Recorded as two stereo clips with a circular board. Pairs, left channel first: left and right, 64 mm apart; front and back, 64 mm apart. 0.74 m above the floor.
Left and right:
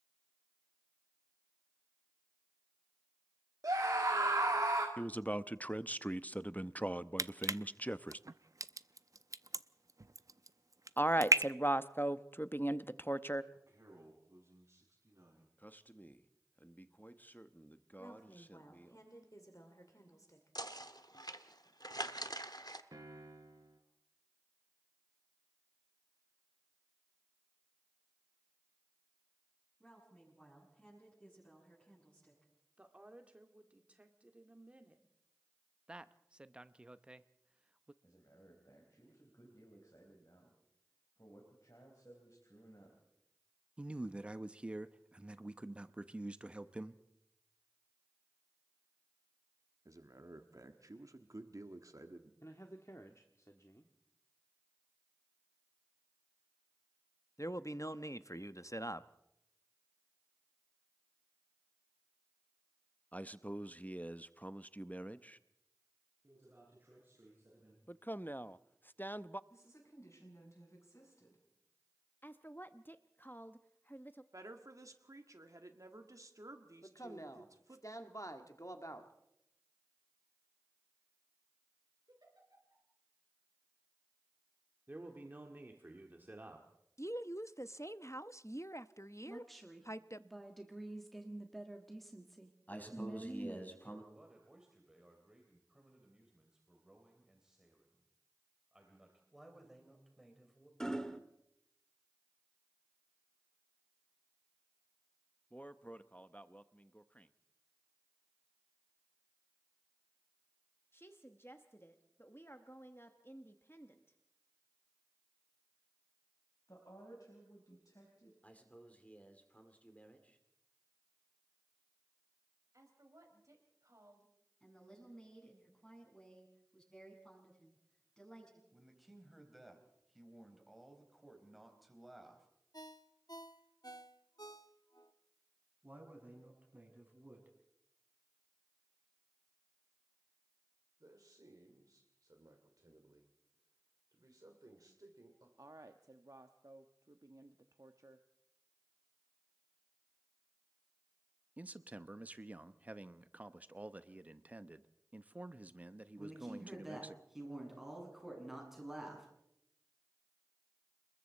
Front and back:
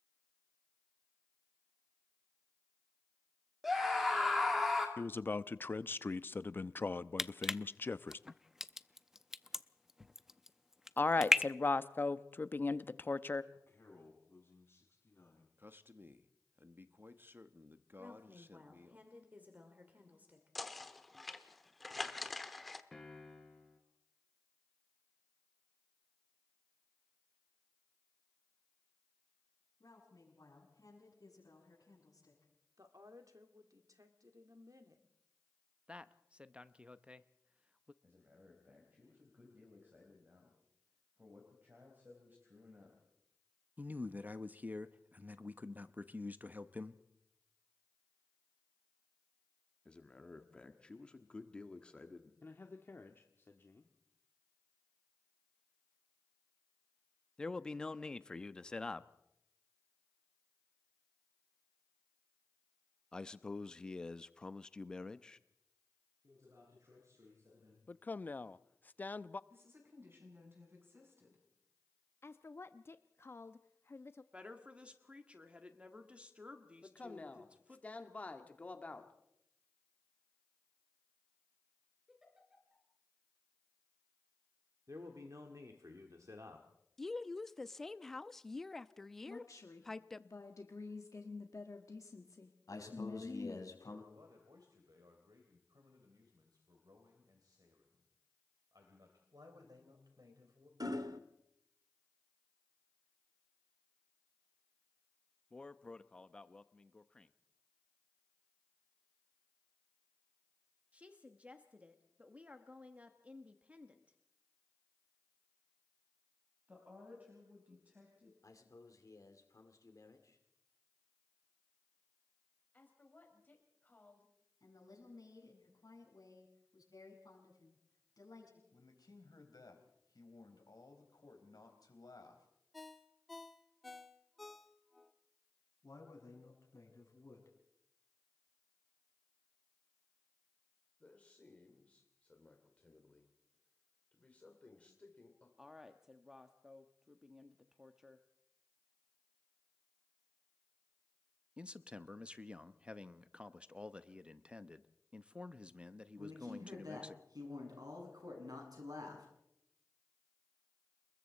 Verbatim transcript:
He was about to tread streets that had been trod by the famous Jefferson. All right, said Roscoe, drooping under the torture. Carol, losing sixty-nine. Trust to me, and be quite certain that God has sent me. Handed Isabel her candlestick. Ralph, meanwhile, handed Isabel her candlestick. The auditor would detect it in a minute. That, said Don Quixote. As a matter of fact, she was a good deal excited now, for what the child said was true enough. He knew that I was here and that we could not refuse to help him. As a matter of fact, she was a good deal excited. Can I have the carriage? Said Jane. There will be no need for you to sit up. I suppose he has promised you marriage? He was about to tread streets that have been... But come now, stand by... This is a condition known to have existed. As for what Dick called her little... Better for this creature had it never disturbed these two... But come now, put... stand by to go about. There will be no need for you to sit up. You use the same house year after year? Luxury piped up by degrees, getting the better of decency. I suppose he has promised. But at Oyster Bay are great and permanent amusements for rowing and sailing. I do not. Why were they not made of wood? More protocol about welcoming Gorkrink. She suggested it, but we are going up independent. The auditor would detect it. I suppose he has promised you marriage? As for what Dick called... And the little maid, in her quiet way, was very fond of him, delighted. When the king heard that, he warned all the court not to laugh. Why were they not made of wood? There seems, said Michael timidly, to be something sticking up. All right, said Roscoe, drooping under the torture. In September, Mister Young, having accomplished all that he had intended, informed his men that he was going to New Mexico. He warned all the court not to laugh.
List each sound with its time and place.
3.6 s a scream: 95° right, 1.8 m
5.0 s a man speaking: 35° left, 0.5 m
7.2 s crushing: 100° right, 0.5 m
11.0 s a woman speaking: 45° left, 0.7 m
13.5 s a man speaking: 55° right, 6 m
15.6 s a man speaking: 140° left, 1.1 m
18.0 s a woman speaking: 120° left, 2.5 m
20.6 s knocking: 90° left, 1.0 m
22.9 s a piano: 85° right, 2 m
29.8 s a woman speaking: 15° left, 7 m
32.8 s a woman speaking: 160° right, 2 m
35.9 s a man speaking: 140° right, 0.6 m
38.0 s a man speaking: 120° left, 4 m
43.8 s a man speaking: 150° right, 0.8 m
49.9 s a man speaking: 70° right, 1.5 m
52.4 s a man speaking: 50° left, 1.3 m
57.4 s a man speaking: 75° left, 0.7 m
63.1 s a man speaking: 65° left, 0.7 m
66.2 s a man speaking: 150° right, 8.5 m
67.9 s a man speaking: 50° left, 0.6 m
69.5 s a woman speaking: 130° left, 7.5 m
72.2 s a woman speaking: 40° left, 0.6 m
74.3 s a woman speaking: 110° right, 1.9 m
76.8 s a man speaking: 65° left, 1.9 m
82.1 s a giggle: 95° right, 4 m
84.9 s a man speaking: 150° right, 1.6 m
87.0 s a woman speaking: 85° left, 0.6 m
89.3 s a woman speaking: straight ahead, 1.7 m
92.7 s a man speaking: 25° left, 4.5 m
94.1 s a man speaking: 170° right, 3 m
99.3 s a man speaking: straight behind, 4 m
100.8 s hammering: 170° left, 1.3 m
105.5 s a man speaking: 60° left, 0.8 m
110.9 s a woman speaking: 120° left, 1.3 m
116.7 s a woman speaking: 115° left, 4 m
118.4 s a man speaking: 20° left, 2.5 m
122.7 s a woman speaking: 60° right, 5 m
124.6 s a woman speaking: 10° left, 7 m
128.7 s a man speaking: straight ahead, 4 m
132.7 s a ringtone: 90° left, 1.0 m
135.8 s a man speaking: 30° right, 6 m
141.0 s a man speaking: 70° right, 2.5 m
145.6 s a woman speaking: 100° right, 0.9 m
151.6 s a man speaking: 130° right, 0.7 m
156.2 s a man speaking: 175° right, 6.5 m